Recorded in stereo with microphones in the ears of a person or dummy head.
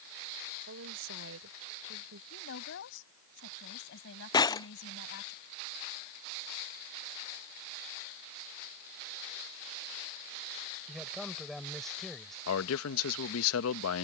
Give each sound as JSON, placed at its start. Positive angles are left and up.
{"t": 0.7, "sound": "a woman speaking", "side_deg": -70}
{"t": 2.3, "sound": "a woman speaking", "side_deg": 70}
{"t": 4.3, "sound": "breaking glass", "side_deg": 20}
{"t": 10.9, "sound": "a man speaking", "side_deg": 0}
{"t": 12.5, "sound": "a man speaking", "side_deg": 80}